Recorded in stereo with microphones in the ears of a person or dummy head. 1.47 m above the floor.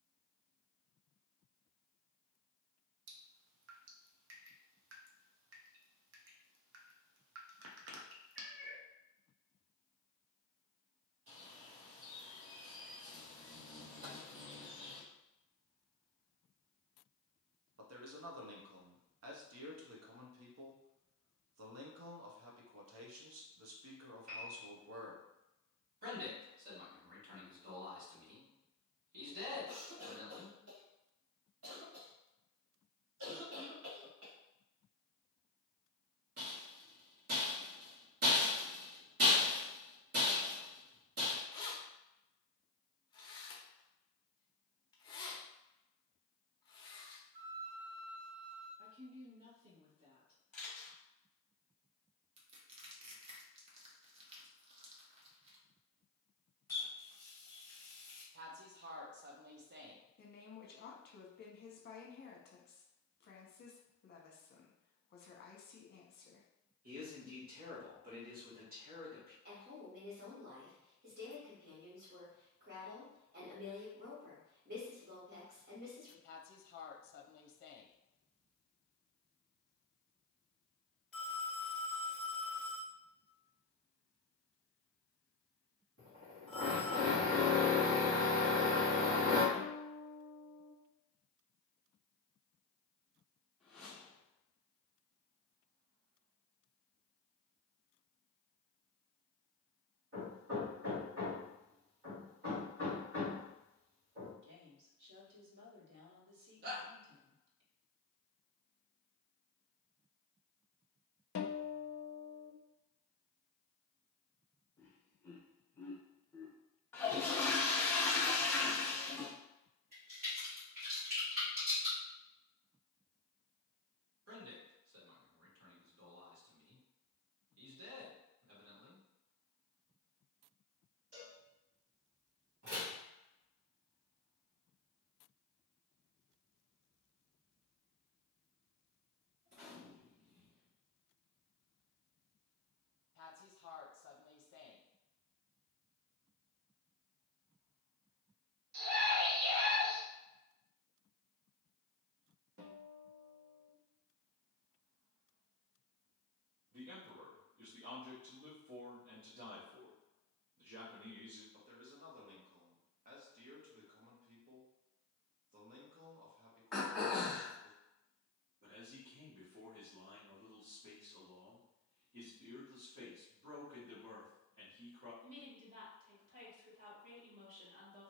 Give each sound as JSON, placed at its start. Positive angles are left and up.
{"t": 3.1, "sound": "dripping", "side_deg": -70, "distance_m": 0.5}
{"t": 8.3, "sound": "a cat meowing", "side_deg": 0, "distance_m": 0.8}
{"t": 11.3, "sound": "a bird", "side_deg": -65, "distance_m": 1.2}
{"t": 14.0, "sound": "a microwave", "side_deg": -50, "distance_m": 0.8}
{"t": 17.8, "sound": "a man speaking", "side_deg": -75, "distance_m": 0.7}
{"t": 24.3, "sound": "a piano", "side_deg": -50, "distance_m": 1.1}
{"t": 26.0, "sound": "a man speaking", "side_deg": -50, "distance_m": 1.9}
{"t": 29.7, "sound": "a cough", "side_deg": -80, "distance_m": 1.6}
{"t": 36.4, "sound": "a rattle", "side_deg": -50, "distance_m": 1.3}
{"t": 41.5, "sound": "keys jangling", "side_deg": 25, "distance_m": 0.6}
{"t": 47.3, "sound": "a flute", "side_deg": -55, "distance_m": 2.0}
{"t": 48.8, "sound": "a woman speaking", "side_deg": -50, "distance_m": 1.9}
{"t": 50.5, "sound": "a camera shutter", "side_deg": 10, "distance_m": 1.3}
{"t": 52.4, "sound": "crushing", "side_deg": -30, "distance_m": 0.8}
{"t": 56.7, "sound": "a running tap", "side_deg": 15, "distance_m": 1.2}
{"t": 58.3, "sound": "a woman speaking", "side_deg": -55, "distance_m": 0.7}
{"t": 60.2, "sound": "a woman speaking", "side_deg": 50, "distance_m": 0.8}
{"t": 66.8, "sound": "a man speaking", "side_deg": -50, "distance_m": 1.5}
{"t": 69.5, "sound": "a woman speaking", "side_deg": -50, "distance_m": 1.5}
{"t": 76.2, "sound": "a woman speaking", "side_deg": 50, "distance_m": 0.6}
{"t": 81.1, "sound": "a phone ringing", "side_deg": 0, "distance_m": 0.5}
{"t": 86.0, "sound": "a drill", "side_deg": -65, "distance_m": 1.3}
{"t": 89.5, "sound": "a guitar", "side_deg": -65, "distance_m": 1.7}
{"t": 93.6, "sound": "a whoosh", "side_deg": -5, "distance_m": 1.0}
{"t": 100.1, "sound": "hammering", "side_deg": -50, "distance_m": 1.7}
{"t": 104.4, "sound": "a woman speaking", "side_deg": -60, "distance_m": 1.6}
{"t": 106.6, "sound": "a shout", "side_deg": -50, "distance_m": 0.8}
{"t": 111.3, "sound": "a guitar", "side_deg": 60, "distance_m": 0.5}
{"t": 114.8, "sound": "laughter", "side_deg": 10, "distance_m": 1.0}
{"t": 116.9, "sound": "a toilet flushing", "side_deg": 10, "distance_m": 0.6}
{"t": 119.9, "sound": "a crack", "side_deg": -45, "distance_m": 1.5}
{"t": 124.3, "sound": "a man speaking", "side_deg": -80, "distance_m": 1.5}
{"t": 131.1, "sound": "a cowbell", "side_deg": -45, "distance_m": 1.7}
{"t": 132.6, "sound": "a door slam", "side_deg": -55, "distance_m": 1.0}
{"t": 139.4, "sound": "a gunshot", "side_deg": -45, "distance_m": 1.5}
{"t": 143.2, "sound": "a woman speaking", "side_deg": 65, "distance_m": 0.6}
{"t": 148.7, "sound": "a scream", "side_deg": -55, "distance_m": 1.4}
{"t": 152.6, "sound": "a guitar", "side_deg": -60, "distance_m": 0.7}
{"t": 156.7, "sound": "a man speaking", "side_deg": -45, "distance_m": 0.8}
{"t": 161.5, "sound": "a man speaking", "side_deg": -40, "distance_m": 0.8}
{"t": 166.7, "sound": "throat clearing", "side_deg": 0, "distance_m": 0.9}
{"t": 168.6, "sound": "a man speaking", "side_deg": -50, "distance_m": 1.3}
{"t": 175.2, "sound": "a woman speaking", "side_deg": -45, "distance_m": 1.5}